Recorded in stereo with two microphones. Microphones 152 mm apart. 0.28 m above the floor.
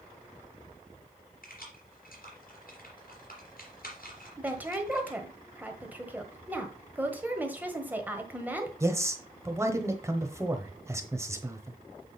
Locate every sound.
1.4 s keys jangling: 75° left (ahead or behind), 3.5 m
4.4 s a woman speaking: 10° right (ahead or behind), 1.4 m
8.8 s a man speaking: 20° right (ahead or behind), 1.1 m